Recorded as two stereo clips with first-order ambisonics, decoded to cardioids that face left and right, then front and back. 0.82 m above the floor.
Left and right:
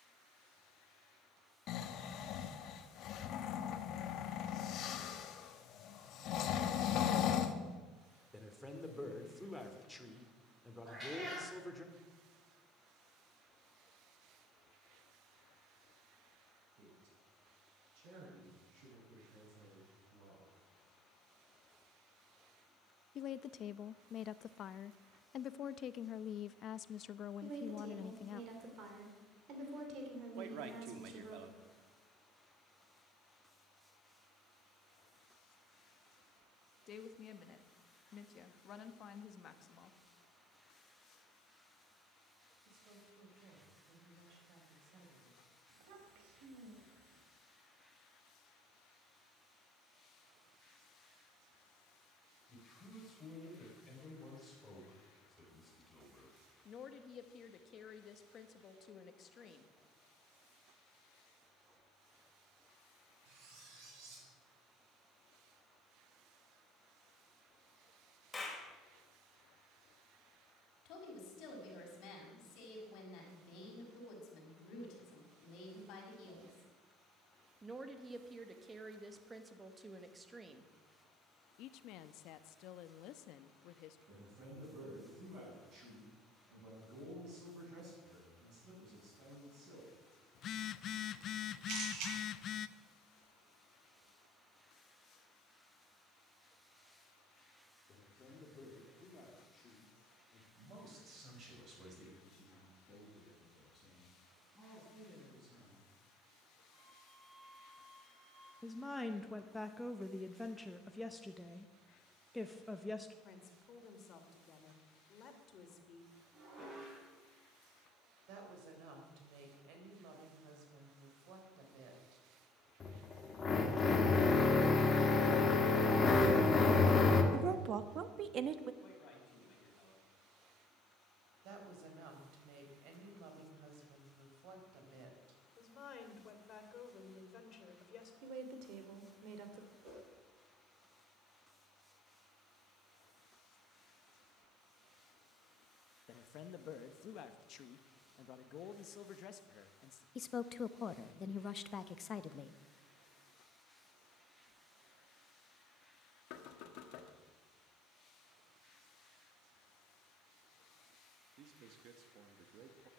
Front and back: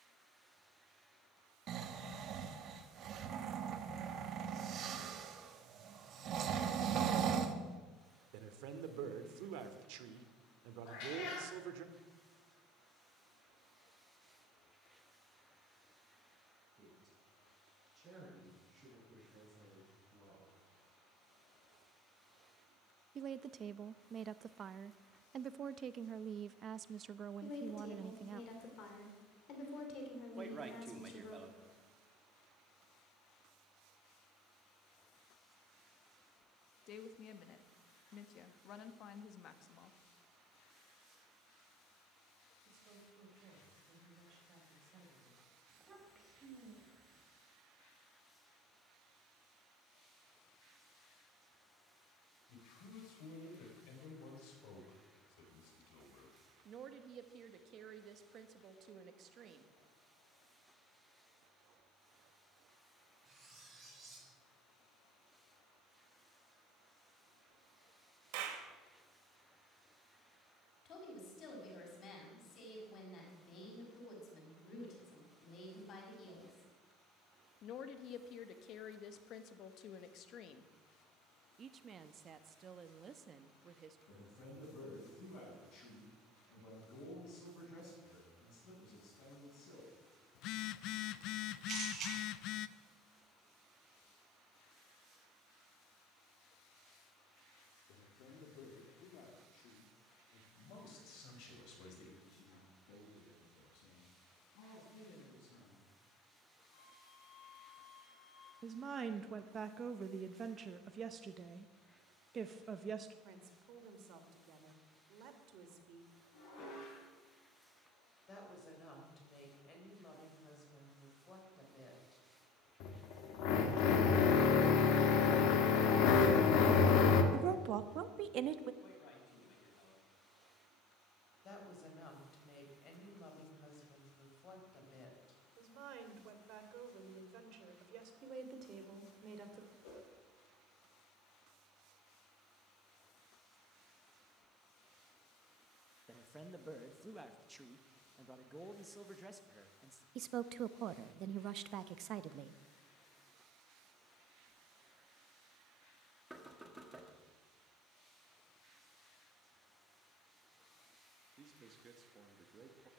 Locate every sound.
1.7 s snoring: 130° left, 1.3 m
8.3 s a man speaking: straight behind, 1.9 m
10.8 s a cat meowing: 20° right, 9.5 m
16.8 s a man speaking: 100° right, 8.5 m
23.1 s a woman speaking: 130° left, 0.5 m
27.4 s a woman speaking: 45° right, 3 m
30.4 s a man speaking: 110° right, 1.8 m
36.9 s a woman speaking: 40° left, 1.1 m
42.6 s a woman speaking: 130° right, 4 m
45.7 s a child speaking: 100° right, 2 m
52.5 s a man speaking: 10° left, 4 m
56.6 s a woman speaking: 140° left, 1.3 m
63.2 s cutlery clinking: 105° right, 8.5 m
68.3 s a clap: 170° left, 3 m
70.8 s a woman speaking: 50° left, 5.5 m
77.6 s a woman speaking: 20° right, 1.2 m
81.6 s a woman speaking: 120° left, 0.9 m
84.1 s a man speaking: 40° right, 7.5 m
90.3 s a phone buzzing: 35° left, 0.6 m
91.7 s a camera shutter: 120° right, 7 m
97.9 s a man speaking: 25° left, 2.5 m
100.5 s a man speaking: 30° right, 5.5 m
102.2 s a man speaking: straight ahead, 7.5 m
106.7 s a flute: 15° right, 8 m
108.6 s a woman speaking: 170° left, 0.7 m
113.2 s a woman speaking: 145° left, 2.5 m
116.3 s dishes clattering: 25° right, 8.5 m
118.3 s a woman speaking: 70° right, 4.5 m
122.8 s a drill: 20° left, 1.8 m
127.3 s a woman speaking: 140° right, 1.0 m
128.8 s a man speaking: 30° left, 6.5 m
131.4 s a woman speaking: 60° right, 4 m
135.6 s a woman speaking: 150° left, 2.5 m
138.2 s a woman speaking: 120° right, 2.5 m
139.8 s a whoosh: 25° right, 5 m
146.1 s a man speaking: 95° left, 1.0 m
150.2 s a woman speaking: 150° left, 0.7 m
156.3 s knocking: 95° left, 1.7 m
161.4 s a man speaking: 115° right, 1.3 m